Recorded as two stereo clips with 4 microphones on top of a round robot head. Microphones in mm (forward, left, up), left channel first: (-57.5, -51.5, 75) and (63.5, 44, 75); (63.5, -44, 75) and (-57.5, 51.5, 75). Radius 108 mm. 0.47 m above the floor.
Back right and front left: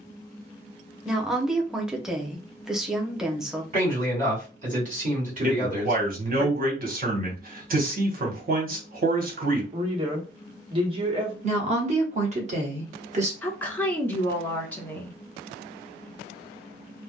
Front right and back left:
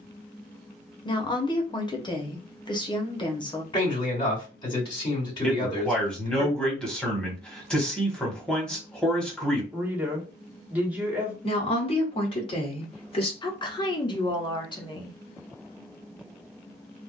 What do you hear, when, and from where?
1.1 s a woman speaking: 45° right, 0.9 m
3.7 s a man speaking: 15° left, 2.5 m
5.4 s a man speaking: 45° left, 1.5 m
9.7 s a woman speaking: 65° left, 1.3 m
11.4 s a woman speaking: 10° left, 1.4 m
13.4 s a woman speaking: 70° right, 1.2 m